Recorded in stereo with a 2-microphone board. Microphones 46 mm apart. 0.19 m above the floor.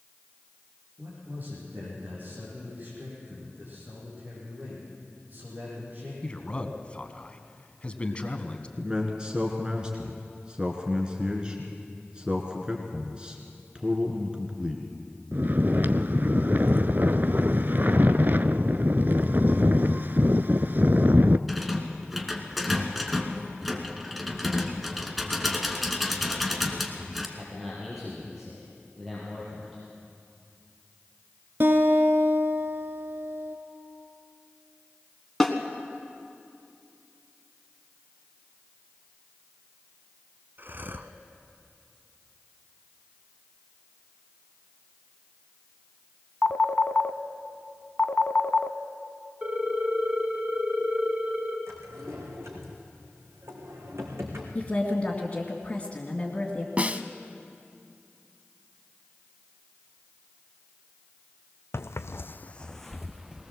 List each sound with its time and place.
1.0 s a man speaking: 45° right (ahead or behind), 8.5 m
6.2 s a man speaking: 25° left (ahead or behind), 1.4 m
8.8 s a man speaking: 20° right (ahead or behind), 2 m
15.3 s snoring: 50° right (ahead or behind), 0.5 m
21.5 s a rattle: 5° right (ahead or behind), 1.6 m
27.4 s a man speaking: centre (ahead or behind), 4.5 m
31.6 s a guitar: 55° right (ahead or behind), 1.4 m
35.4 s a snare drum: 5° left (ahead or behind), 1.5 m
40.6 s breathing: 50° right (ahead or behind), 1.0 m
46.4 s a phone ringing: 40° left (ahead or behind), 0.7 m
49.4 s a ringtone: 30° right (ahead or behind), 2.5 m
51.7 s a drawer: 80° right, 3.5 m
54.5 s a woman speaking: 20° left (ahead or behind), 2 m
56.8 s a snare drum: 30° right (ahead or behind), 0.8 m
61.7 s footsteps: 80° left, 0.8 m; by 63.5 s 15° right (ahead or behind), 1.5 m